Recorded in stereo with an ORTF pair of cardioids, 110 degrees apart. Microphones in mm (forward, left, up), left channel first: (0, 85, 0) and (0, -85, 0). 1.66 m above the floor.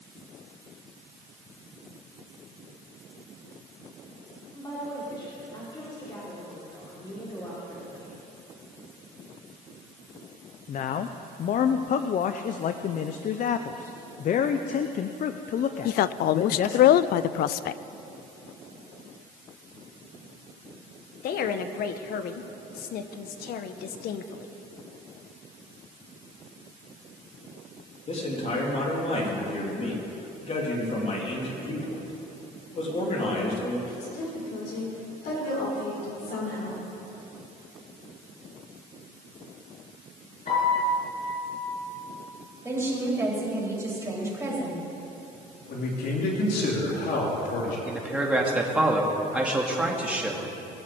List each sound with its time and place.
4.5 s a woman speaking: 25° left, 3.5 m
10.7 s a man speaking: 50° left, 0.7 m
15.8 s a woman speaking: 65° left, 0.6 m
21.2 s a woman speaking: 65° left, 1.1 m
28.1 s a man speaking: 40° left, 3.5 m
33.9 s a woman speaking: 70° left, 6.5 m
40.5 s a piano: 45° left, 6.5 m
42.6 s a woman speaking: 15° right, 4.5 m
45.7 s a man speaking: 65° left, 3 m
47.9 s a man speaking: 10° right, 2.5 m